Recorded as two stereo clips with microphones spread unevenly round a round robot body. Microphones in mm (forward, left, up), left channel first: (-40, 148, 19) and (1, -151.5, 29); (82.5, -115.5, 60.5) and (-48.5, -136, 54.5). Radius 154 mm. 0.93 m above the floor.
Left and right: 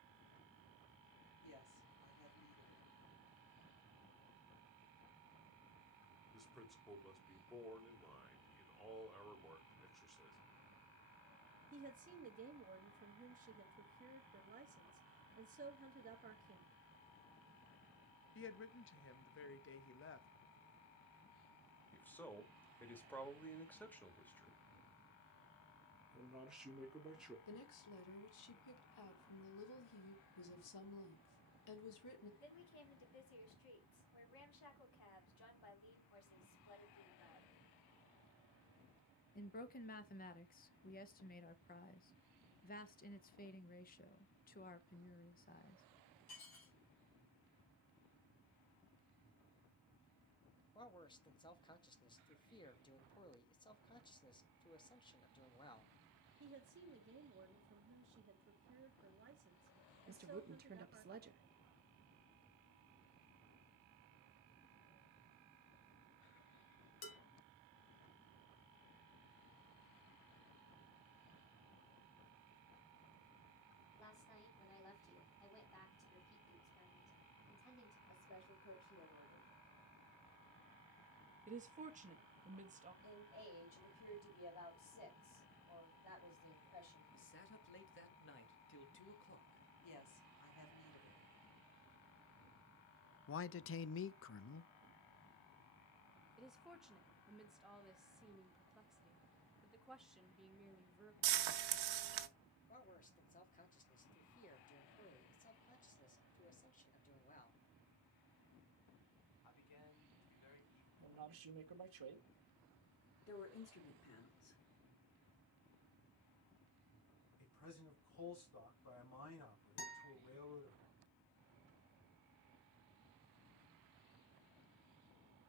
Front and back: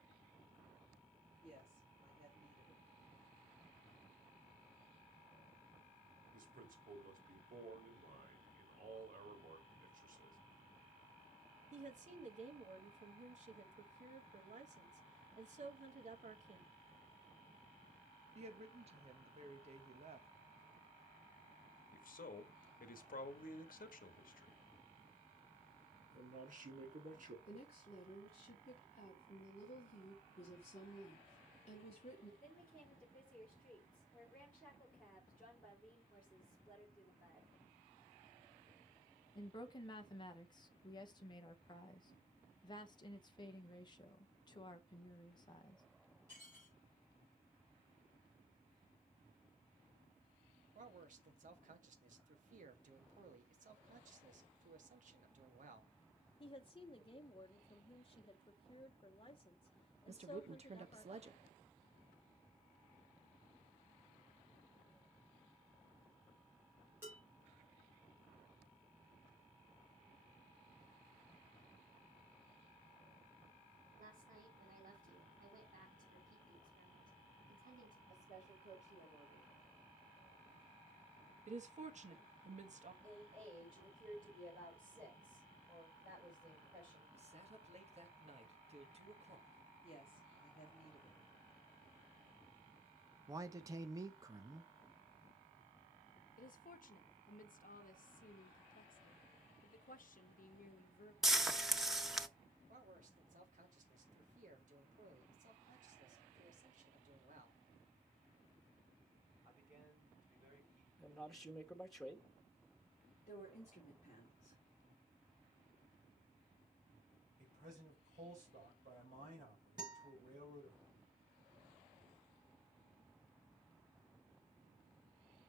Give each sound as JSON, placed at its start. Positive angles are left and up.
{"t": 1.4, "sound": "a woman speaking", "azimuth_deg": 110, "distance_m": 3.5}
{"t": 6.3, "sound": "a man speaking", "azimuth_deg": -175, "distance_m": 2.5}
{"t": 11.7, "sound": "a woman speaking", "azimuth_deg": -145, "distance_m": 1.2}
{"t": 18.4, "sound": "a woman speaking", "azimuth_deg": 145, "distance_m": 1.0}
{"t": 21.9, "sound": "a man speaking", "azimuth_deg": 15, "distance_m": 1.3}
{"t": 26.1, "sound": "a man speaking", "azimuth_deg": -170, "distance_m": 3.0}
{"t": 27.5, "sound": "a woman speaking", "azimuth_deg": 65, "distance_m": 2.0}
{"t": 32.4, "sound": "a woman speaking", "azimuth_deg": 95, "distance_m": 3.0}
{"t": 39.4, "sound": "a woman speaking", "azimuth_deg": 55, "distance_m": 0.9}
{"t": 46.3, "sound": "dishes clattering", "azimuth_deg": 110, "distance_m": 4.0}
{"t": 50.8, "sound": "a man speaking", "azimuth_deg": 170, "distance_m": 1.3}
{"t": 56.4, "sound": "a woman speaking", "azimuth_deg": -35, "distance_m": 1.0}
{"t": 60.1, "sound": "a woman speaking", "azimuth_deg": -140, "distance_m": 0.8}
{"t": 67.0, "sound": "dishes clattering", "azimuth_deg": 110, "distance_m": 2.5}
{"t": 74.0, "sound": "a woman speaking", "azimuth_deg": 180, "distance_m": 3.5}
{"t": 78.1, "sound": "a woman speaking", "azimuth_deg": 145, "distance_m": 4.0}
{"t": 81.5, "sound": "a woman speaking", "azimuth_deg": -150, "distance_m": 1.3}
{"t": 83.0, "sound": "a woman speaking", "azimuth_deg": 115, "distance_m": 4.5}
{"t": 87.1, "sound": "a man speaking", "azimuth_deg": 145, "distance_m": 1.7}
{"t": 89.8, "sound": "a woman speaking", "azimuth_deg": 70, "distance_m": 1.8}
{"t": 93.3, "sound": "a man speaking", "azimuth_deg": 130, "distance_m": 0.5}
{"t": 96.4, "sound": "a woman speaking", "azimuth_deg": 5, "distance_m": 1.1}
{"t": 101.2, "sound": "frying", "azimuth_deg": -85, "distance_m": 1.3}
{"t": 102.7, "sound": "a man speaking", "azimuth_deg": 160, "distance_m": 2.0}
{"t": 109.4, "sound": "a man speaking", "azimuth_deg": 120, "distance_m": 3.5}
{"t": 111.0, "sound": "a man speaking", "azimuth_deg": -80, "distance_m": 1.4}
{"t": 113.3, "sound": "a woman speaking", "azimuth_deg": 55, "distance_m": 2.5}
{"t": 117.4, "sound": "a man speaking", "azimuth_deg": 135, "distance_m": 4.0}
{"t": 119.8, "sound": "a guitar", "azimuth_deg": 115, "distance_m": 4.5}